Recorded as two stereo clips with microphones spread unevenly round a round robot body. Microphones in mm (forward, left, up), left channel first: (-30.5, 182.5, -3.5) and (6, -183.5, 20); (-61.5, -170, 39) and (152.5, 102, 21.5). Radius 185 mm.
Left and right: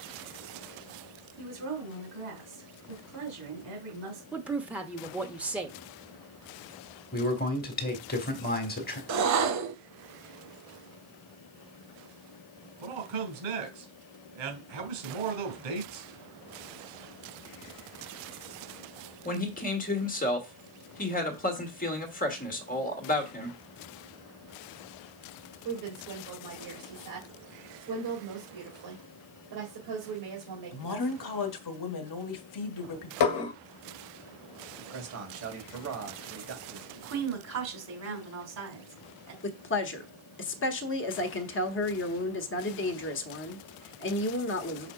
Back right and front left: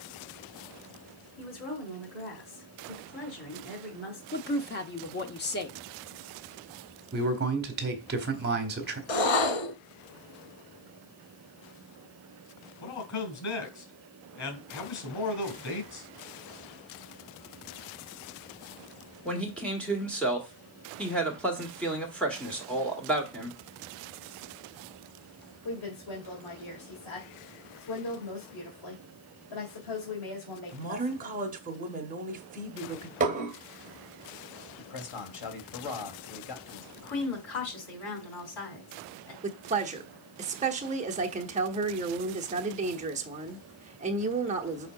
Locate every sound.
1.4 s a woman speaking: 135° right, 3.5 m
4.3 s a woman speaking: 175° right, 1.0 m
7.1 s a man speaking: 65° left, 1.5 m
9.1 s a whoosh: 130° right, 1.1 m
12.8 s a man speaking: 90° right, 3 m
19.2 s a man speaking: 145° left, 1.5 m
25.6 s a woman speaking: 120° right, 2.5 m
30.7 s a woman speaking: 115° left, 1.4 m
33.2 s dishes clattering: 120° left, 1.2 m
34.8 s a man speaking: 135° right, 2.5 m
37.0 s a woman speaking: 135° right, 4 m
39.4 s a woman speaking: 100° left, 1.0 m